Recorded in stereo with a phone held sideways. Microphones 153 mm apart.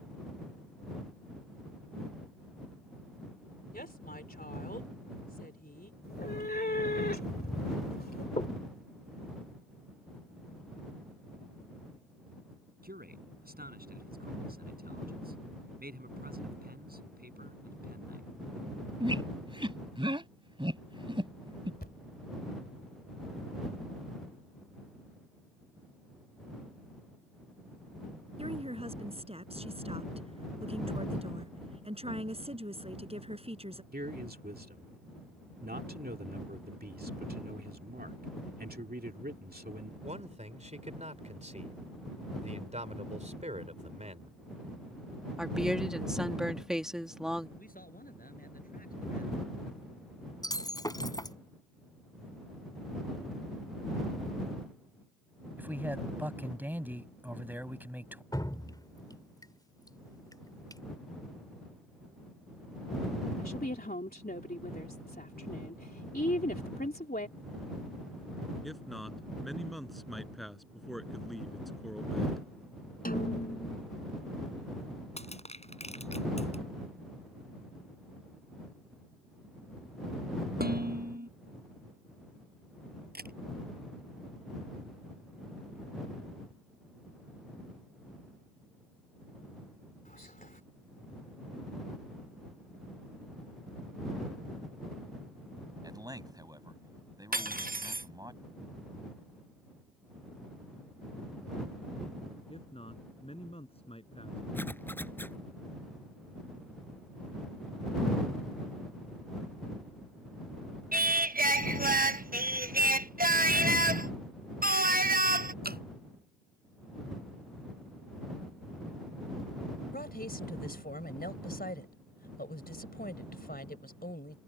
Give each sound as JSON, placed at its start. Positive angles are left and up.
{"t": 3.7, "sound": "a woman speaking", "side_deg": 75}
{"t": 6.0, "sound": "a cat meowing", "side_deg": 80}
{"t": 8.4, "sound": "knocking", "side_deg": 45}
{"t": 12.8, "sound": "a man speaking", "side_deg": -80}
{"t": 19.0, "sound": "a squeak", "side_deg": -35}
{"t": 21.8, "sound": "a thud", "side_deg": 85}
{"t": 28.4, "sound": "a woman speaking", "side_deg": -40}
{"t": 33.9, "sound": "a man speaking", "side_deg": -80}
{"t": 40.0, "sound": "a man speaking", "side_deg": -50}
{"t": 45.4, "sound": "a woman speaking", "side_deg": -5}
{"t": 47.6, "sound": "a man speaking", "side_deg": 65}
{"t": 50.4, "sound": "breaking glass", "side_deg": 25}
{"t": 55.6, "sound": "a man speaking", "side_deg": -10}
{"t": 58.3, "sound": "dripping", "side_deg": 25}
{"t": 63.4, "sound": "a woman speaking", "side_deg": 75}
{"t": 68.6, "sound": "a man speaking", "side_deg": 0}
{"t": 73.0, "sound": "a snare drum", "side_deg": 70}
{"t": 75.2, "sound": "crushing", "side_deg": 45}
{"t": 80.6, "sound": "dishes clattering", "side_deg": -85}
{"t": 83.2, "sound": "a camera shutter", "side_deg": -90}
{"t": 90.0, "sound": "whispering", "side_deg": 60}
{"t": 95.8, "sound": "a man speaking", "side_deg": -25}
{"t": 97.3, "sound": "cutlery clinking", "side_deg": -65}
{"t": 102.5, "sound": "a man speaking", "side_deg": 40}
{"t": 104.5, "sound": "a zipper", "side_deg": 15}
{"t": 110.9, "sound": "singing", "side_deg": -70}
{"t": 115.6, "sound": "dripping", "side_deg": -85}
{"t": 119.9, "sound": "a woman speaking", "side_deg": 80}